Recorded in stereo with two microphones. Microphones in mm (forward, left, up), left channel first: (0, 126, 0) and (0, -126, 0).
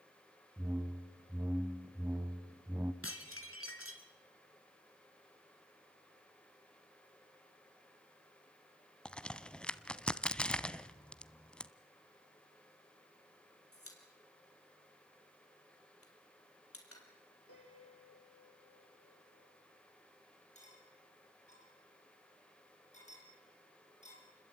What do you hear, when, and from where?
0.6 s a whoosh: 10° right (ahead or behind), 1.0 m
3.0 s dishes clattering: 65° left (ahead or behind), 2 m
9.1 s a crack: 5° left (ahead or behind), 0.8 m
13.7 s a pop: 70° left (ahead or behind), 4.5 m
17.5 s a piano: 75° left (ahead or behind), 8 m
20.6 s cutlery clinking: 30° left (ahead or behind), 6.5 m